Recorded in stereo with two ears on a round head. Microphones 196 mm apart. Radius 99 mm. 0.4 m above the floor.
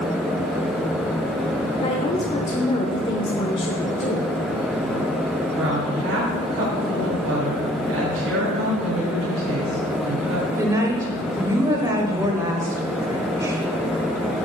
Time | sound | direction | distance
1.8 | a woman speaking | 25° left (ahead or behind) | 0.9 m
5.6 | a woman speaking | 60° right (ahead or behind) | 3 m
10.6 | a woman speaking | 15° right (ahead or behind) | 1.3 m